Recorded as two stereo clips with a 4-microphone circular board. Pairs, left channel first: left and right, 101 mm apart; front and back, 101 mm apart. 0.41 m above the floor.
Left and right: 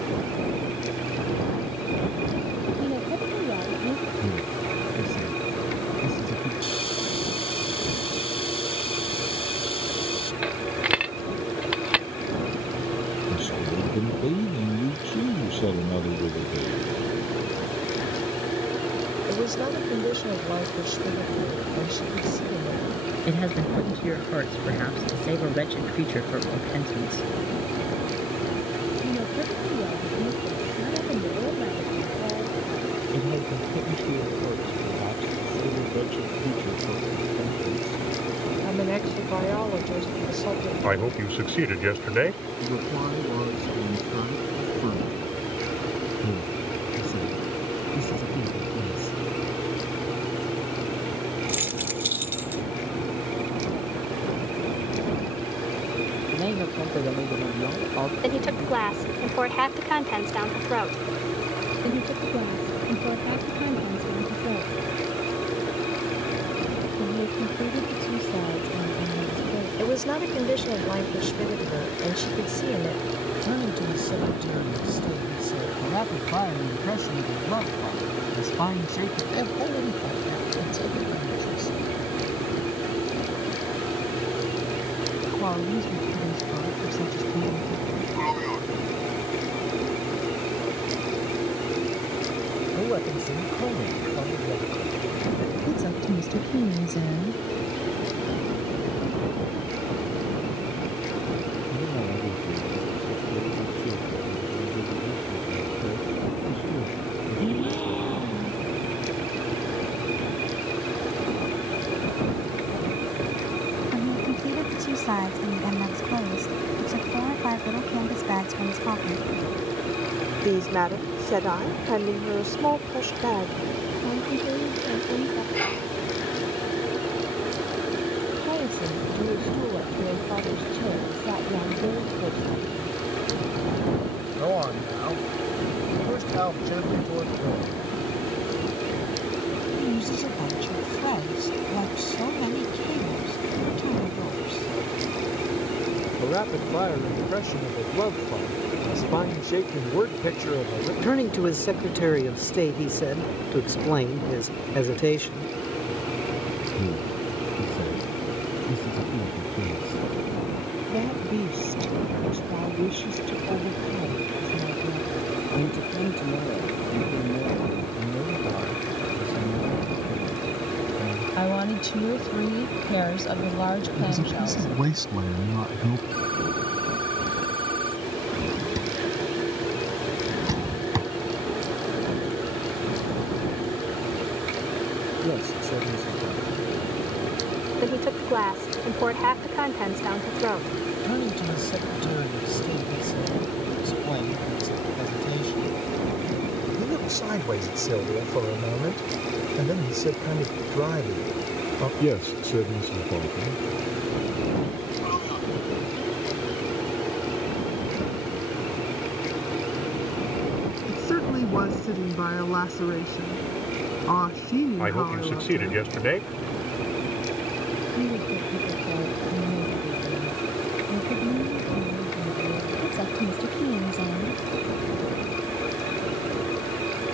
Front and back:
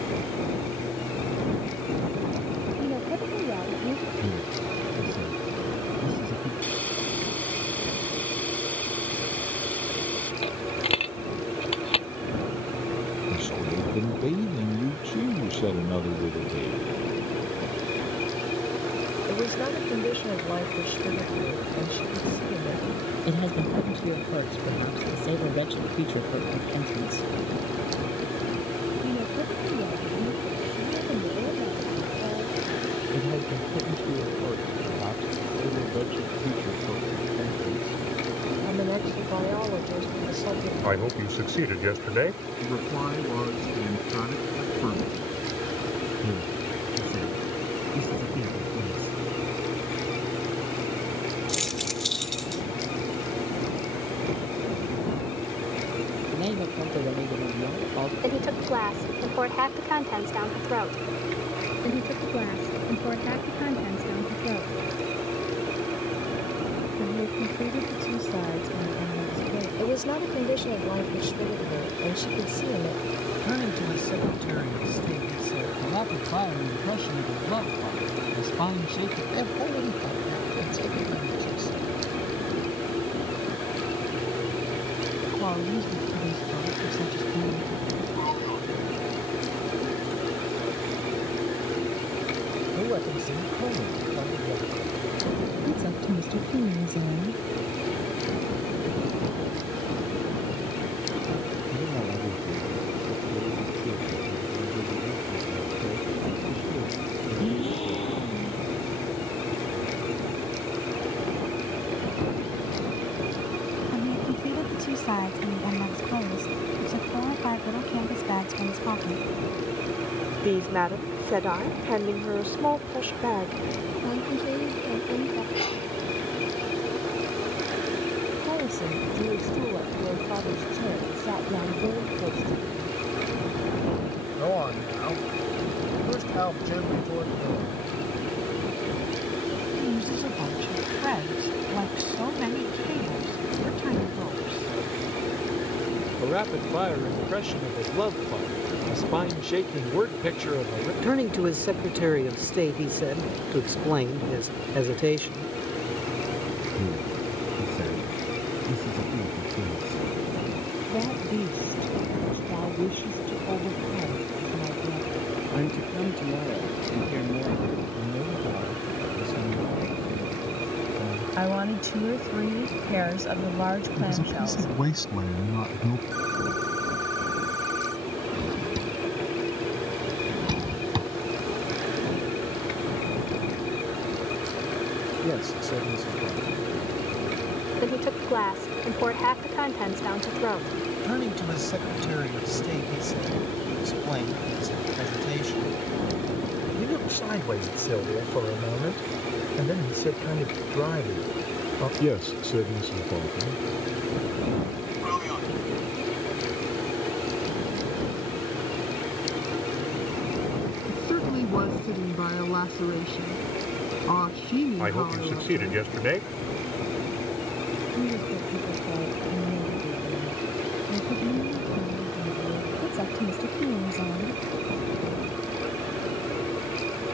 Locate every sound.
2.8 s a woman speaking: 110° right
4.2 s a man speaking: 140° left
6.6 s frying: 75° left
10.4 s a dropped coin: 10° right
13.3 s a man speaking: 85° left
19.3 s a woman speaking: 70° right
23.3 s a man speaking: 10° left
29.0 s a woman speaking: 155° right
33.1 s a man speaking: 105° right
38.6 s a woman speaking: 175° left
40.8 s a man speaking: 155° right
42.6 s a man speaking: 85° right
46.2 s a man speaking: 110° left
51.5 s keys jangling: 80° right
56.3 s a man speaking: 165° right
58.2 s a woman speaking: 175° right
61.8 s a woman speaking: 60° right
67.0 s a woman speaking: 60° left
69.8 s a woman speaking: 10° left
73.4 s a man speaking: 75° right
75.8 s a man speaking: 35° left
79.3 s a man speaking: 45° left
85.3 s a woman speaking: 40° left
88.2 s a man speaking: 5° left
92.8 s a man speaking: 155° left
95.7 s a woman speaking: 140° left
101.7 s a man speaking: 100° left
107.4 s a gasp: 15° left
113.9 s a woman speaking: 40° right
120.4 s a woman speaking: 120° right
124.0 s a woman speaking: 50° left
125.5 s a sneeze: 15° left
128.4 s a woman speaking: 125° right
134.4 s a man speaking: 50° right
139.8 s a woman speaking: 105° left
146.2 s a man speaking: 100° left
151.0 s a man speaking: 135° left
156.8 s a man speaking: 120° left
160.9 s a woman speaking: 70° right
165.5 s a man speaking: 80° left
167.9 s a man speaking: 160° right
171.4 s a woman speaking: 120° left
174.0 s a man speaking: 45° right
176.1 s a phone ringing: 120° right
178.3 s a drawer: 140° right
185.2 s a man speaking: 90° right
187.8 s a woman speaking: 45° right
191.0 s a man speaking: 90° left
196.8 s a man speaking: 60° right
202.0 s a man speaking: 60° left
205.0 s a man speaking: 95° left
210.9 s a woman speaking: 30° left
214.8 s a man speaking: 145° left
217.9 s a woman speaking: 55° right
222.8 s a woman speaking: 60° left